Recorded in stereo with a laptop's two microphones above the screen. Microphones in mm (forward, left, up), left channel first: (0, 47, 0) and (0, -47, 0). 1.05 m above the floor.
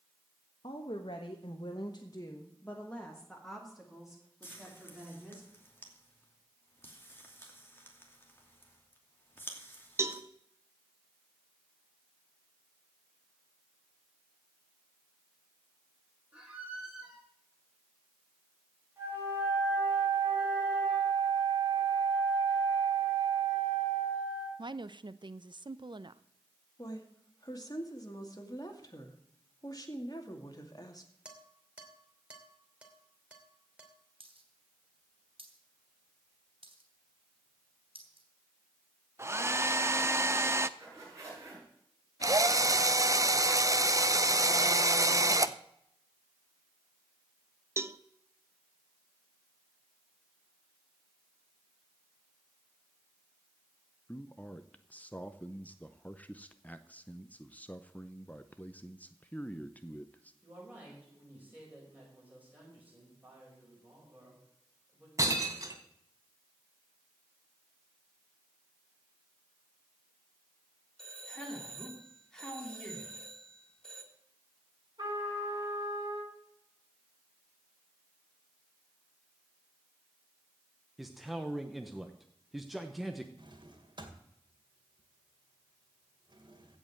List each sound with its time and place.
0.6 s a woman speaking: 65° left (ahead or behind), 1.5 m; by 5.4 s 15° right (ahead or behind), 3 m
4.4 s frying: 25° left (ahead or behind), 2.5 m
10.0 s a cowbell: 30° right (ahead or behind), 1.1 m
16.3 s a squeak: 10° right (ahead or behind), 4 m
19.0 s a flute: 30° right (ahead or behind), 4 m
24.6 s a woman speaking: 55° right (ahead or behind), 0.5 m
26.8 s a woman speaking: 40° left (ahead or behind), 2.5 m
31.2 s dishes clattering: 10° right (ahead or behind), 2.5 m
34.2 s a dropped coin: 80° right, 3 m
39.2 s a hair dryer: 30° right (ahead or behind), 0.5 m
40.8 s a zipper: 30° right (ahead or behind), 5.5 m
42.2 s a drill: 40° right (ahead or behind), 0.5 m
47.8 s a cowbell: 30° right (ahead or behind), 0.7 m
54.1 s a man speaking: 15° left (ahead or behind), 0.6 m
60.4 s a woman speaking: 15° right (ahead or behind), 5 m
65.2 s breaking glass: 35° right (ahead or behind), 2.5 m
71.0 s a man speaking: 5° left (ahead or behind), 3.5 m
75.0 s a trumpet: 50° right (ahead or behind), 6 m
81.0 s a man speaking: centre (ahead or behind), 0.8 m
83.4 s a drawer: 55° right (ahead or behind), 2.5 m